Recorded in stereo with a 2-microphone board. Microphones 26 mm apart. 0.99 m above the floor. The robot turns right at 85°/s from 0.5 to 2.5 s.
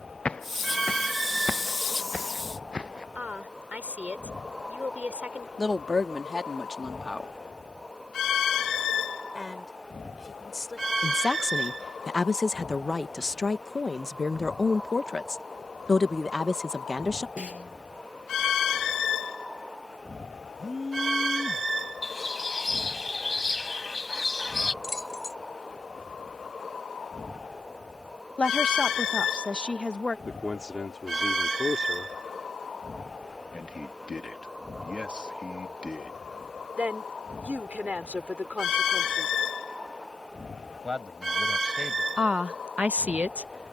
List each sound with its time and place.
0.2 s footsteps: 45° left (ahead or behind); by 3.0 s 35° right (ahead or behind)
3.1 s a woman speaking: 80° right
5.6 s a woman speaking: 5° right (ahead or behind)
9.3 s a woman speaking: 5° left (ahead or behind)
11.0 s a woman speaking: 20° left (ahead or behind)
17.4 s a snare drum: 50° right (ahead or behind)
20.6 s a phone buzzing: 10° left (ahead or behind)
22.0 s a bird: centre (ahead or behind)
24.8 s keys jangling: 5° left (ahead or behind)
28.4 s a woman speaking: 40° left (ahead or behind)
30.3 s a man speaking: 30° right (ahead or behind)
33.5 s a man speaking: 35° right (ahead or behind)
36.8 s a woman speaking: 70° right (ahead or behind)
40.8 s a man speaking: 40° right (ahead or behind)
42.2 s a woman speaking: 60° right (ahead or behind)